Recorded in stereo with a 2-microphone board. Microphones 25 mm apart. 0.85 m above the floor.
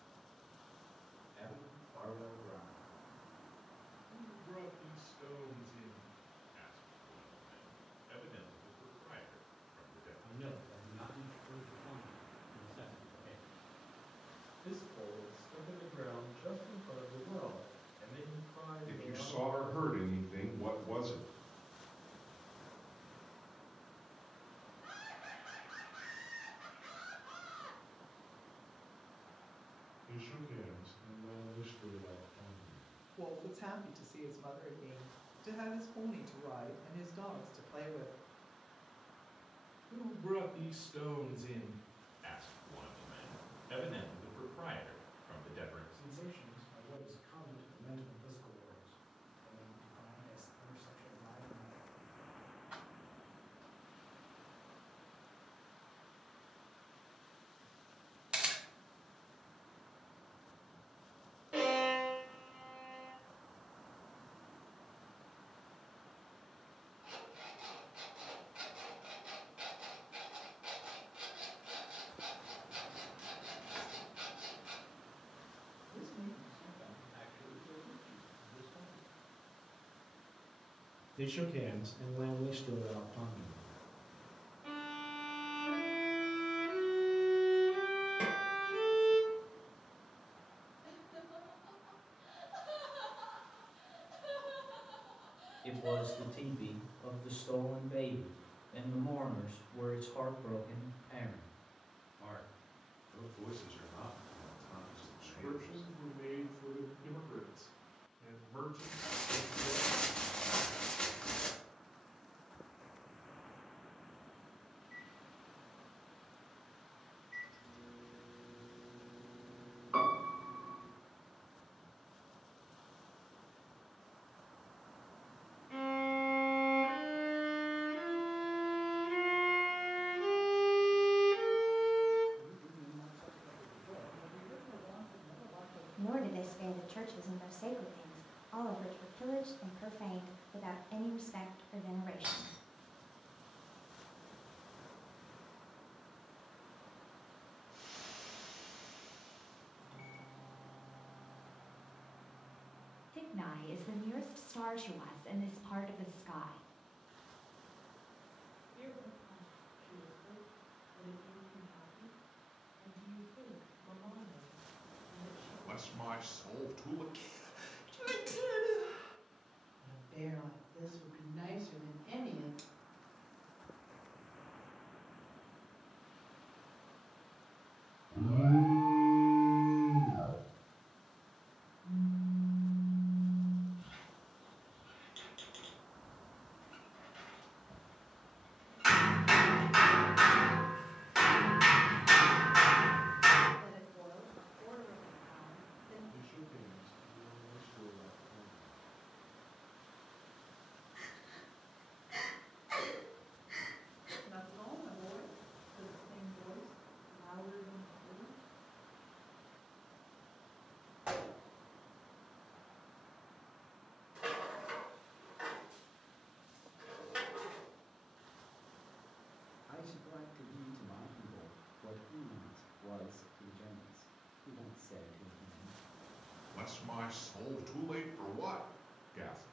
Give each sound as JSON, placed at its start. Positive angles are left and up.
{"t": 1.3, "sound": "a man speaking", "side_deg": -30, "distance_m": 1.1}
{"t": 4.1, "sound": "a man speaking", "side_deg": -70, "distance_m": 2.0}
{"t": 10.2, "sound": "a man speaking", "side_deg": -35, "distance_m": 0.6}
{"t": 14.6, "sound": "a man speaking", "side_deg": -55, "distance_m": 2.0}
{"t": 18.9, "sound": "a man speaking", "side_deg": 10, "distance_m": 0.9}
{"t": 24.8, "sound": "laughter", "side_deg": -35, "distance_m": 1.1}
{"t": 30.1, "sound": "a man speaking", "side_deg": -65, "distance_m": 1.9}
{"t": 33.2, "sound": "a woman speaking", "side_deg": -15, "distance_m": 0.6}
{"t": 39.9, "sound": "a man speaking", "side_deg": -35, "distance_m": 1.6}
{"t": 45.9, "sound": "a man speaking", "side_deg": -65, "distance_m": 1.8}
{"t": 52.7, "sound": "keys jangling", "side_deg": -80, "distance_m": 1.8}
{"t": 58.3, "sound": "a camera shutter", "side_deg": -55, "distance_m": 0.6}
{"t": 61.5, "sound": "a violin", "side_deg": -70, "distance_m": 1.5}
{"t": 67.0, "sound": "an alarm clock", "side_deg": -60, "distance_m": 1.0}
{"t": 73.8, "sound": "a drawer", "side_deg": -25, "distance_m": 0.8}
{"t": 75.9, "sound": "a man speaking", "side_deg": -60, "distance_m": 1.2}
{"t": 81.2, "sound": "a man speaking", "side_deg": -30, "distance_m": 0.7}
{"t": 84.6, "sound": "a violin", "side_deg": -25, "distance_m": 0.8}
{"t": 88.2, "sound": "a snare drum", "side_deg": -65, "distance_m": 0.9}
{"t": 90.8, "sound": "laughter", "side_deg": -40, "distance_m": 1.7}
{"t": 95.6, "sound": "a man speaking", "side_deg": 65, "distance_m": 0.9}
{"t": 102.2, "sound": "a man speaking", "side_deg": 35, "distance_m": 0.7}
{"t": 105.0, "sound": "a man speaking", "side_deg": -5, "distance_m": 1.5}
{"t": 108.8, "sound": "tearing paper", "side_deg": 40, "distance_m": 0.6}
{"t": 114.8, "sound": "a microwave", "side_deg": -10, "distance_m": 0.7}
{"t": 119.9, "sound": "a piano", "side_deg": -60, "distance_m": 1.3}
{"t": 125.7, "sound": "a violin", "side_deg": -15, "distance_m": 1.1}
{"t": 132.4, "sound": "a man speaking", "side_deg": -50, "distance_m": 1.3}
{"t": 136.0, "sound": "a woman speaking", "side_deg": 45, "distance_m": 0.6}
{"t": 142.2, "sound": "breaking glass", "side_deg": -80, "distance_m": 0.5}
{"t": 147.7, "sound": "frying", "side_deg": 5, "distance_m": 1.0}
{"t": 149.8, "sound": "a microwave", "side_deg": -50, "distance_m": 0.6}
{"t": 153.1, "sound": "a woman speaking", "side_deg": 45, "distance_m": 0.6}
{"t": 158.8, "sound": "a woman speaking", "side_deg": -35, "distance_m": 1.6}
{"t": 165.6, "sound": "a man speaking", "side_deg": -30, "distance_m": 0.6}
{"t": 167.1, "sound": "a sneeze", "side_deg": 15, "distance_m": 0.5}
{"t": 169.8, "sound": "a woman speaking", "side_deg": -65, "distance_m": 1.5}
{"t": 172.6, "sound": "scissors", "side_deg": 5, "distance_m": 0.8}
{"t": 178.1, "sound": "an alarm", "side_deg": 30, "distance_m": 0.8}
{"t": 181.8, "sound": "a pop", "side_deg": 65, "distance_m": 0.7}
{"t": 183.8, "sound": "a squeak", "side_deg": -30, "distance_m": 0.9}
{"t": 188.8, "sound": "hammering", "side_deg": -10, "distance_m": 1.3}
{"t": 193.6, "sound": "a woman speaking", "side_deg": -75, "distance_m": 1.6}
{"t": 196.1, "sound": "a man speaking", "side_deg": 45, "distance_m": 1.2}
{"t": 200.9, "sound": "crying", "side_deg": -10, "distance_m": 1.6}
{"t": 204.3, "sound": "a woman speaking", "side_deg": 25, "distance_m": 0.8}
{"t": 211.1, "sound": "a gunshot", "side_deg": -80, "distance_m": 1.9}
{"t": 214.2, "sound": "a rattle", "side_deg": -55, "distance_m": 1.2}
{"t": 219.7, "sound": "a man speaking", "side_deg": 50, "distance_m": 0.6}
{"t": 226.5, "sound": "a man speaking", "side_deg": -5, "distance_m": 0.6}